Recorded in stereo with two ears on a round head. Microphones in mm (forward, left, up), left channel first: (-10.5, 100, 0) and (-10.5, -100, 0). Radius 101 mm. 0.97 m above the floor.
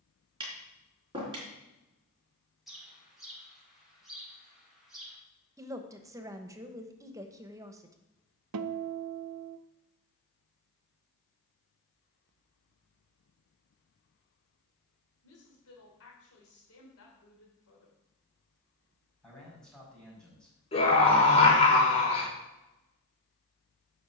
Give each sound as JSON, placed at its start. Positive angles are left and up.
{"t": 0.4, "sound": "tapping", "side_deg": -20, "distance_m": 4.0}
{"t": 2.7, "sound": "a bird", "side_deg": 0, "distance_m": 4.5}
{"t": 5.6, "sound": "a woman speaking", "side_deg": -15, "distance_m": 0.9}
{"t": 8.5, "sound": "a guitar", "side_deg": -80, "distance_m": 0.6}
{"t": 15.2, "sound": "a woman speaking", "side_deg": 70, "distance_m": 3.5}
{"t": 19.2, "sound": "a man speaking", "side_deg": 5, "distance_m": 5.5}
{"t": 20.7, "sound": "a scream", "side_deg": 25, "distance_m": 4.0}